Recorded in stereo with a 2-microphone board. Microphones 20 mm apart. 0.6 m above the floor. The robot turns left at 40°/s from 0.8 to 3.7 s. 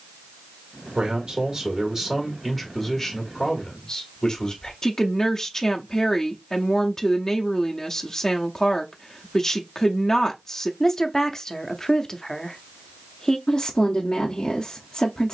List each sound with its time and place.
0.9 s a man speaking: 110° right, 1.9 m; by 4.7 s 140° left, 1.9 m
4.8 s a woman speaking: 30° left (ahead or behind), 0.6 m
10.8 s a woman speaking: 30° left (ahead or behind), 0.7 m
13.5 s a woman speaking: 45° left (ahead or behind), 1.0 m